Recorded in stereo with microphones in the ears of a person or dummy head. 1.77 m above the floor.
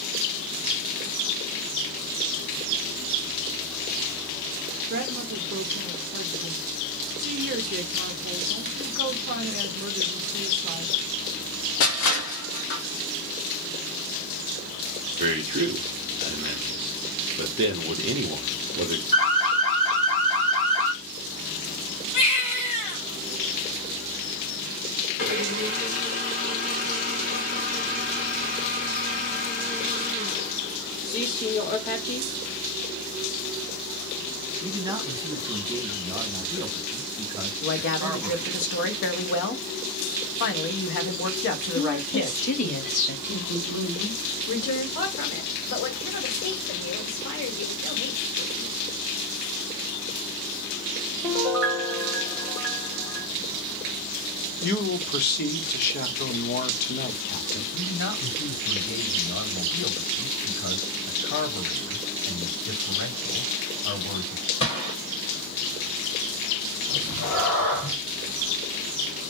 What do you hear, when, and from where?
4.9 s a woman speaking: 35° right (ahead or behind), 0.6 m
11.8 s crushing: 55° left (ahead or behind), 0.8 m
15.2 s a man speaking: 35° right (ahead or behind), 0.6 m
19.1 s an alarm: 30° left (ahead or behind), 1.4 m
22.1 s a baby crying: 30° left (ahead or behind), 1.3 m
25.2 s a blender: 35° left (ahead or behind), 1.3 m
31.0 s a man speaking: 25° left (ahead or behind), 0.9 m
34.6 s a man speaking: 20° right (ahead or behind), 0.8 m
37.6 s a man speaking: 60° left (ahead or behind), 0.8 m
41.8 s a woman speaking: 35° left (ahead or behind), 0.9 m
43.3 s a woman speaking: 60° left (ahead or behind), 1.4 m
45.0 s a woman speaking: 65° left (ahead or behind), 1.3 m
51.2 s a piano: 15° right (ahead or behind), 0.7 m
54.6 s a man speaking: 45° left (ahead or behind), 0.7 m
57.7 s a man speaking: 65° left (ahead or behind), 1.4 m
64.6 s a gunshot: 25° left (ahead or behind), 1.5 m
66.9 s a cat meowing: 5° left (ahead or behind), 1.7 m